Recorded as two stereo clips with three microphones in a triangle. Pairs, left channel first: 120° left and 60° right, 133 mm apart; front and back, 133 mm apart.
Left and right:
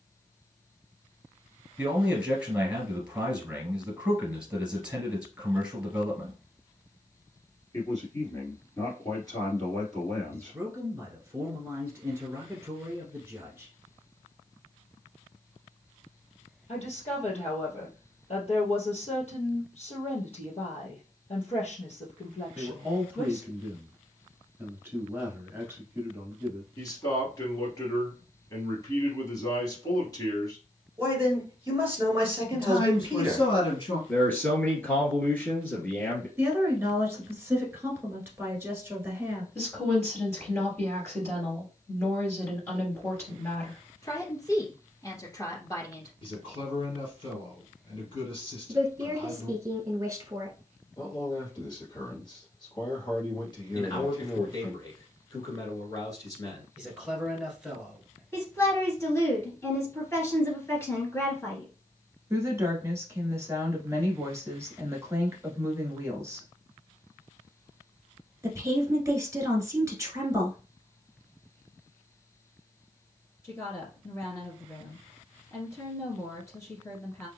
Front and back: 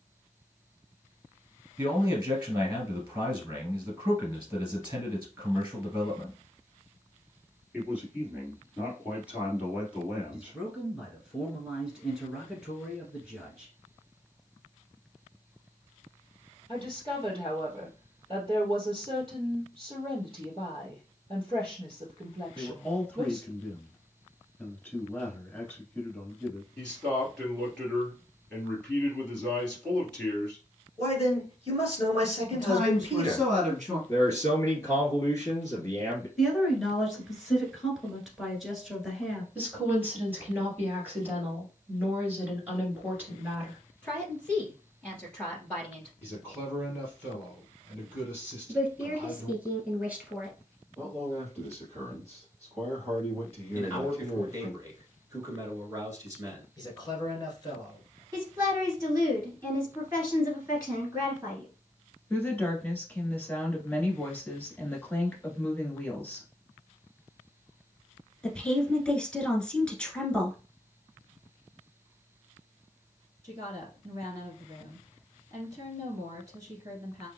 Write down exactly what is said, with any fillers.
The only objection I have to the prize ring is the crookedness that has attended its commercial development. It was evening, not quite time to light the lamps. Broken by the formalized interrogatory of the judge. I discovered, however, that there was a certain serenity of eye and freshness of complexion. They were all three was... condemned, and the two latter executed on gibbet. He stopped and looked at her, and repeated with his eyes full of tears, "Why then, you must know my second husband, Peter." So out of joint. There are so many convolutions of the ambit. The other acknowledged the specific compliment by a gesture of the hand. This coincidence cannot be accidental, nor is it an unimportant matter. "Try it and see," answered Trot, biting into. "He's a clever enough fellow, and a good assistant. Both feared his speaking and wished for it." Not long after this occurrence, Squire Hardy went to hear an hour before daybreak. Cucumetto aroused his men. "He's a clever enough fellow. His flatteries delude, and his professions of affection gratify you." Through the darkness came the sound of many voices and the clank of moving wheels. The pavement they stood on seemed to tremble. She got up and ran out of the room, and returned no more till she heard them pass.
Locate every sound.
1.8 s a man speaking: 125° right, 1.5 m
7.7 s a man speaking: 110° left, 1.5 m
10.3 s a man speaking: 105° right, 1.6 m
16.7 s a woman speaking: 135° left, 1.8 m
22.6 s a man speaking: 45° right, 1.2 m
26.8 s a man speaking: 80° left, 2 m
31.0 s a man speaking: 15° right, 1.6 m
32.5 s a man speaking: 85° left, 2 m
34.1 s a man speaking: 50° left, 1.6 m
36.4 s a woman speaking: 100° right, 1.4 m
39.5 s a woman speaking: 135° left, 1.7 m
44.0 s a woman speaking: 75° left, 1.7 m
46.2 s a man speaking: 115° left, 2.5 m
48.7 s a woman speaking: 110° right, 1.3 m
51.0 s a man speaking: 130° left, 1.6 m
53.7 s a man speaking: 145° left, 1.4 m
56.8 s a man speaking: 15° left, 1.3 m
58.3 s a woman speaking: 155° left, 1.7 m
62.3 s a woman speaking: 50° right, 1.2 m
68.4 s a woman speaking: 70° right, 1.1 m
73.4 s a woman speaking: 160° left, 1.5 m